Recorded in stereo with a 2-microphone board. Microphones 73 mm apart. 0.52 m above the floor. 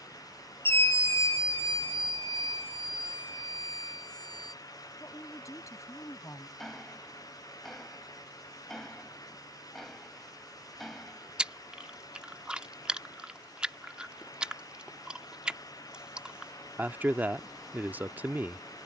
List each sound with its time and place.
0.7 s a scream: 30° left (ahead or behind); by 4.5 s 65° left (ahead or behind)
5.0 s a woman speaking: 50° left (ahead or behind)
6.6 s ticking: 5° left (ahead or behind)
11.4 s chewing: 15° right (ahead or behind)
16.8 s a man speaking: 25° right (ahead or behind)